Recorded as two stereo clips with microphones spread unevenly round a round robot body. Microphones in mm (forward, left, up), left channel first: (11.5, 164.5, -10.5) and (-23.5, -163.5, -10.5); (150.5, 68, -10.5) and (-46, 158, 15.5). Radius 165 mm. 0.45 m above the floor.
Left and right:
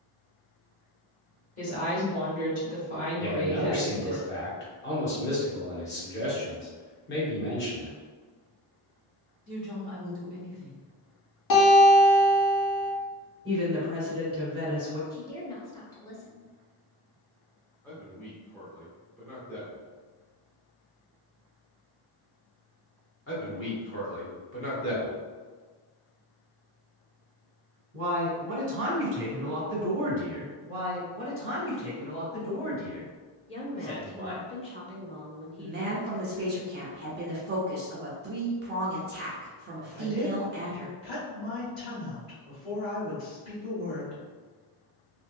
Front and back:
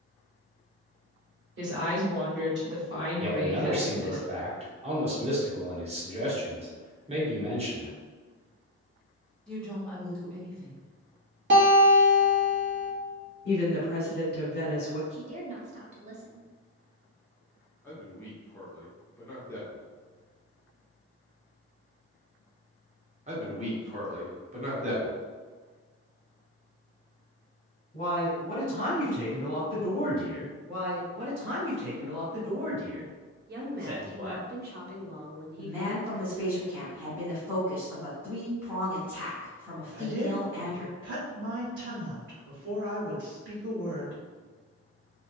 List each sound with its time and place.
1.6 s a woman speaking: 140° left, 1.6 m
3.2 s a man speaking: 110° left, 1.4 m
9.5 s a woman speaking: 45° left, 1.4 m
11.5 s a guitar: 120° left, 1.2 m
13.4 s a woman speaking: 25° right, 1.2 m
15.1 s a woman speaking: 150° left, 0.7 m
17.8 s a man speaking: 10° left, 1.0 m
23.3 s a man speaking: 110° left, 1.2 m
27.9 s a man speaking: 55° right, 1.4 m
30.7 s a man speaking: 130° left, 1.8 m
33.5 s a woman speaking: 145° left, 0.9 m
35.6 s a woman speaking: 120° right, 1.0 m
39.9 s a woman speaking: 145° left, 1.6 m